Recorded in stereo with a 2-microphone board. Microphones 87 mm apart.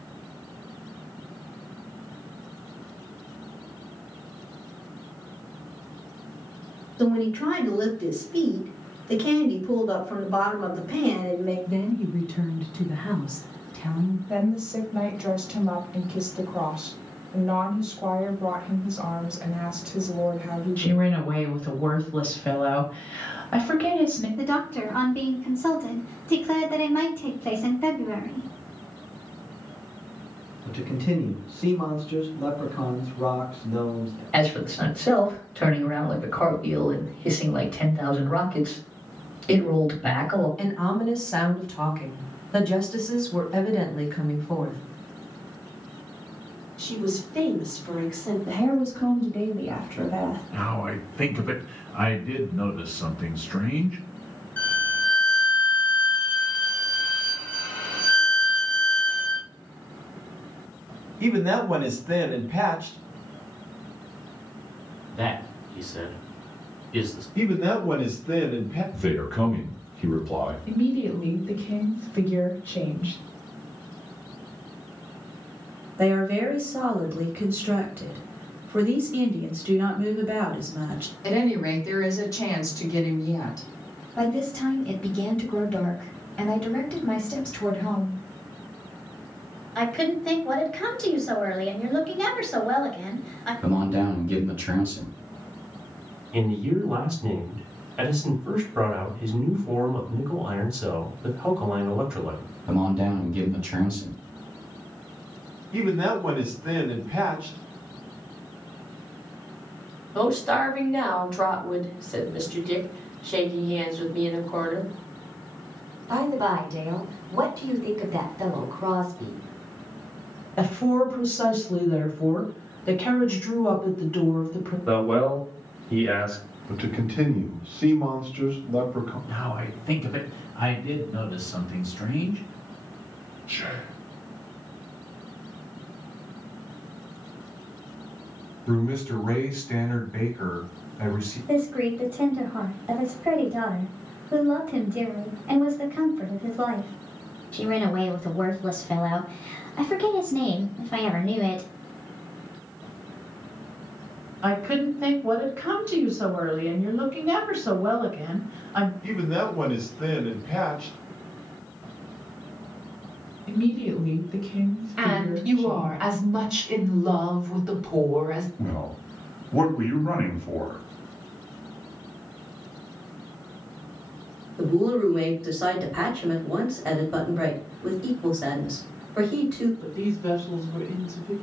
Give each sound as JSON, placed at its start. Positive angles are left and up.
{"t": 7.0, "sound": "a woman speaking", "side_deg": 20, "distance_m": 1.3}
{"t": 11.7, "sound": "a woman speaking", "side_deg": 15, "distance_m": 0.9}
{"t": 14.3, "sound": "a woman speaking", "side_deg": -10, "distance_m": 1.1}
{"t": 20.8, "sound": "a woman speaking", "side_deg": 20, "distance_m": 0.9}
{"t": 24.4, "sound": "a woman speaking", "side_deg": 30, "distance_m": 1.2}
{"t": 30.6, "sound": "a man speaking", "side_deg": 15, "distance_m": 1.6}
{"t": 34.3, "sound": "a man speaking", "side_deg": 15, "distance_m": 1.7}
{"t": 40.6, "sound": "a woman speaking", "side_deg": 10, "distance_m": 1.2}
{"t": 46.8, "sound": "a woman speaking", "side_deg": 10, "distance_m": 1.7}
{"t": 48.5, "sound": "a woman speaking", "side_deg": 30, "distance_m": 1.8}
{"t": 50.5, "sound": "a man speaking", "side_deg": 15, "distance_m": 1.4}
{"t": 54.6, "sound": "a violin", "side_deg": 20, "distance_m": 1.6}
{"t": 61.2, "sound": "a man speaking", "side_deg": -30, "distance_m": 1.1}
{"t": 65.1, "sound": "a man speaking", "side_deg": -10, "distance_m": 1.6}
{"t": 67.3, "sound": "a man speaking", "side_deg": 20, "distance_m": 1.3}
{"t": 68.9, "sound": "a man speaking", "side_deg": -5, "distance_m": 1.1}
{"t": 70.7, "sound": "a woman speaking", "side_deg": 25, "distance_m": 1.6}
{"t": 76.0, "sound": "a woman speaking", "side_deg": -25, "distance_m": 1.0}
{"t": 81.2, "sound": "a woman speaking", "side_deg": 45, "distance_m": 1.4}
{"t": 84.2, "sound": "a woman speaking", "side_deg": 15, "distance_m": 1.8}
{"t": 89.8, "sound": "a woman speaking", "side_deg": 5, "distance_m": 1.1}
{"t": 93.6, "sound": "a man speaking", "side_deg": -20, "distance_m": 1.6}
{"t": 96.3, "sound": "a man speaking", "side_deg": -10, "distance_m": 1.2}
{"t": 102.7, "sound": "a man speaking", "side_deg": -15, "distance_m": 1.3}
{"t": 105.7, "sound": "a man speaking", "side_deg": -20, "distance_m": 1.3}
{"t": 110.1, "sound": "a woman speaking", "side_deg": 15, "distance_m": 1.6}
{"t": 116.1, "sound": "a woman speaking", "side_deg": -35, "distance_m": 1.3}
{"t": 120.6, "sound": "a woman speaking", "side_deg": 20, "distance_m": 1.0}
{"t": 124.9, "sound": "a man speaking", "side_deg": 5, "distance_m": 1.1}
{"t": 126.7, "sound": "a man speaking", "side_deg": -15, "distance_m": 0.9}
{"t": 129.3, "sound": "a man speaking", "side_deg": 35, "distance_m": 1.8}
{"t": 133.5, "sound": "whispering", "side_deg": -20, "distance_m": 1.1}
{"t": 138.7, "sound": "a man speaking", "side_deg": 25, "distance_m": 1.7}
{"t": 141.5, "sound": "a woman speaking", "side_deg": -25, "distance_m": 1.2}
{"t": 147.5, "sound": "a woman speaking", "side_deg": 20, "distance_m": 0.9}
{"t": 154.4, "sound": "a woman speaking", "side_deg": -20, "distance_m": 1.4}
{"t": 159.0, "sound": "a man speaking", "side_deg": 10, "distance_m": 0.9}
{"t": 163.5, "sound": "a woman speaking", "side_deg": 5, "distance_m": 1.0}
{"t": 165.0, "sound": "a woman speaking", "side_deg": -10, "distance_m": 1.1}
{"t": 168.6, "sound": "a man speaking", "side_deg": 25, "distance_m": 1.1}
{"t": 174.6, "sound": "a woman speaking", "side_deg": -5, "distance_m": 1.3}
{"t": 179.8, "sound": "a woman speaking", "side_deg": 35, "distance_m": 1.2}